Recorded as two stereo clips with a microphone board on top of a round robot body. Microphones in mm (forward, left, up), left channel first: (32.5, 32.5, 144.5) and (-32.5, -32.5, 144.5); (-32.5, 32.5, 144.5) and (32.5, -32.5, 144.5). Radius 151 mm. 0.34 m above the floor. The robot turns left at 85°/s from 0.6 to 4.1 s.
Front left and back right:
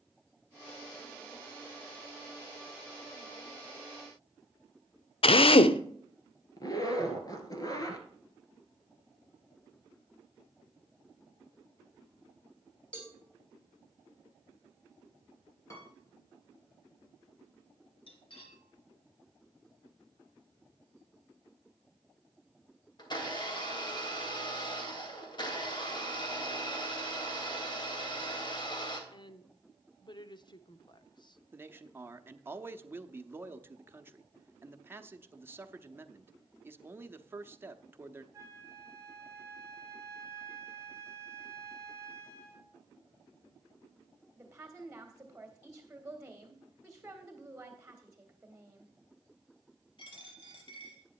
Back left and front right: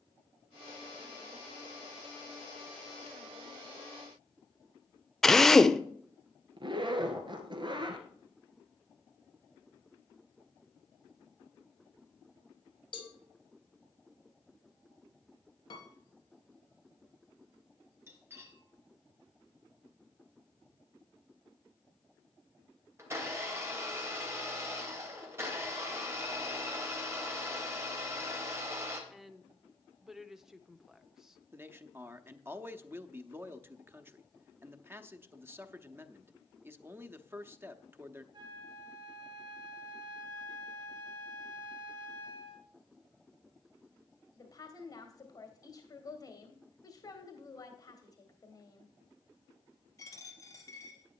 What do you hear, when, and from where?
5.2 s a drill: 50° left, 0.7 m
6.6 s a zipper: 5° right, 1.4 m
12.9 s a cowbell: 125° left, 3.5 m
15.7 s a piano: 100° left, 2.5 m
18.1 s cutlery clinking: 20° left, 4.5 m
23.0 s a blender: 15° left, 3.5 m
29.1 s a woman speaking: 40° left, 1.2 m
31.5 s a man speaking: 90° right, 1.1 m
38.3 s a flute: 70° right, 3 m
44.4 s a woman speaking: 150° left, 1.9 m
50.0 s a dropped coin: 80° left, 3 m